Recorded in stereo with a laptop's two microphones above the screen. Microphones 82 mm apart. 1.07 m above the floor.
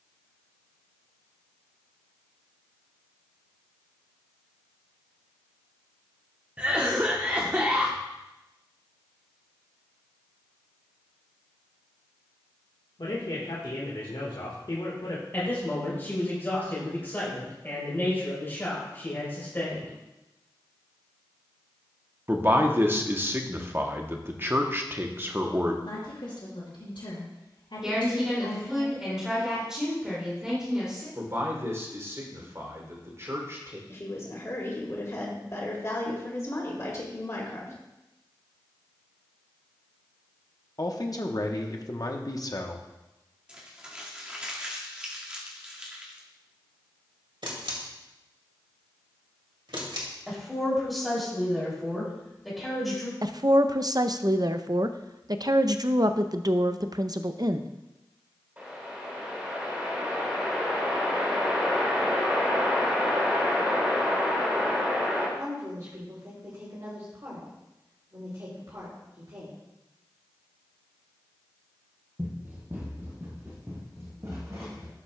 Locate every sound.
6.6 s a cough: 20° right (ahead or behind), 0.9 m
13.0 s a man speaking: 65° left (ahead or behind), 1.3 m
15.3 s a man speaking: 25° left (ahead or behind), 3.5 m
22.3 s a man speaking: 30° right (ahead or behind), 0.7 m
25.8 s a woman speaking: 80° left, 3.5 m
27.8 s a woman speaking: 10° right (ahead or behind), 2.5 m
31.1 s a man speaking: 35° right (ahead or behind), 3 m
33.9 s a woman speaking: 35° left (ahead or behind), 1.7 m
40.8 s a man speaking: 45° left (ahead or behind), 0.8 m
43.5 s crumpling: 10° right (ahead or behind), 1.9 m
47.4 s a camera shutter: 75° right (ahead or behind), 1.9 m
50.3 s a woman speaking: centre (ahead or behind), 2.5 m
53.2 s a woman speaking: 50° right (ahead or behind), 0.5 m
58.6 s a whoosh: 20° right (ahead or behind), 1.6 m
65.4 s a woman speaking: 45° right (ahead or behind), 2.5 m
72.2 s running footsteps: 20° right (ahead or behind), 1.5 m; by 74.9 s 40° right (ahead or behind), 3 m